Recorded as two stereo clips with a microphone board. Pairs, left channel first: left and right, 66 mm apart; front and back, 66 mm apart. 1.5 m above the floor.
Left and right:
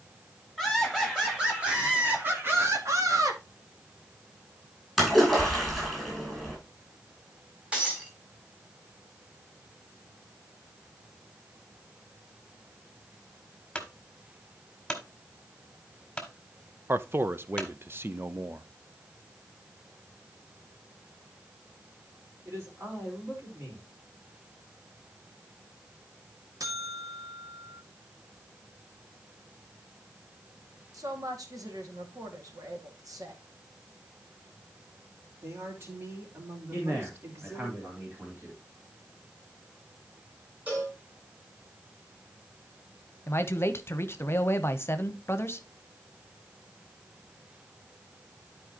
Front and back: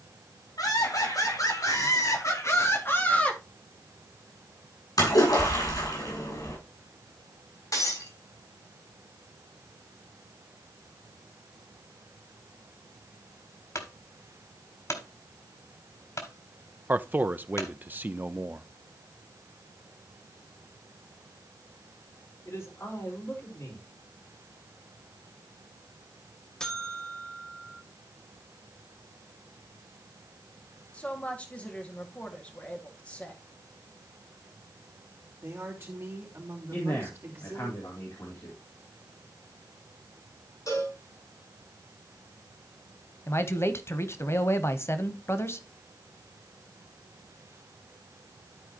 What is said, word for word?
Arthurus waited to see no more. It is I, look at me. So much visitors and reporters were able to say. They are to me among the In most there. I found it on A twenty-two. Am I too late to reach the railway by seven, brothers?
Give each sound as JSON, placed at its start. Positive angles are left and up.
{"t": 0.6, "sound": "laughter", "azimuth_deg": -5, "distance_m": 4.5}
{"t": 5.0, "sound": "a splash", "azimuth_deg": -5, "distance_m": 6.5}
{"t": 7.7, "sound": "breaking glass", "azimuth_deg": -20, "distance_m": 4.0}
{"t": 13.8, "sound": "a clunk", "azimuth_deg": 10, "distance_m": 1.9}
{"t": 16.9, "sound": "a man speaking", "azimuth_deg": -125, "distance_m": 0.6}
{"t": 22.4, "sound": "a man speaking", "azimuth_deg": -45, "distance_m": 5.0}
{"t": 26.6, "sound": "a buzzer", "azimuth_deg": -80, "distance_m": 1.9}
{"t": 30.9, "sound": "a woman speaking", "azimuth_deg": -70, "distance_m": 2.0}
{"t": 35.4, "sound": "a woman speaking", "azimuth_deg": -125, "distance_m": 3.0}
{"t": 36.7, "sound": "a man speaking", "azimuth_deg": -30, "distance_m": 2.5}
{"t": 40.7, "sound": "a cowbell", "azimuth_deg": -25, "distance_m": 8.5}
{"t": 43.3, "sound": "a man speaking", "azimuth_deg": 45, "distance_m": 1.0}